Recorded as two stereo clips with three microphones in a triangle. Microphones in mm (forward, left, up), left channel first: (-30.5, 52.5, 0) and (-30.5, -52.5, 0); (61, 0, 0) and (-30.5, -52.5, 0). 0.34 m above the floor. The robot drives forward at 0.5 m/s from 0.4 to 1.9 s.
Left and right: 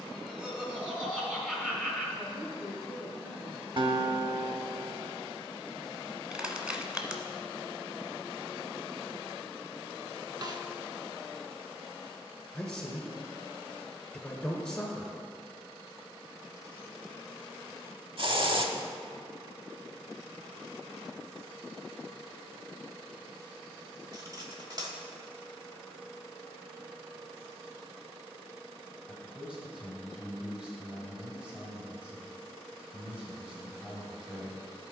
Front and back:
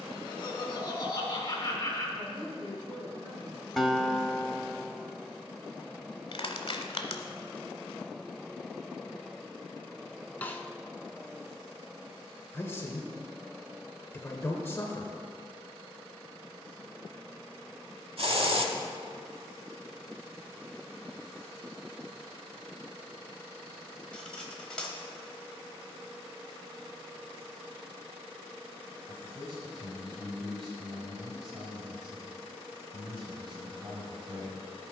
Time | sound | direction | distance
0.1 | laughter | 10° right | 2.5 m
2.2 | a woman speaking | 155° right | 2 m
3.8 | a guitar | 60° right | 0.8 m
6.3 | crushing | 10° right | 0.8 m
10.4 | a snare drum | 45° right | 0.6 m
12.5 | a man speaking | 20° left | 1.2 m
18.2 | a hiss | 125° right | 0.7 m
24.1 | cutlery clinking | 50° right | 1.1 m
29.1 | a man speaking | 170° right | 1.9 m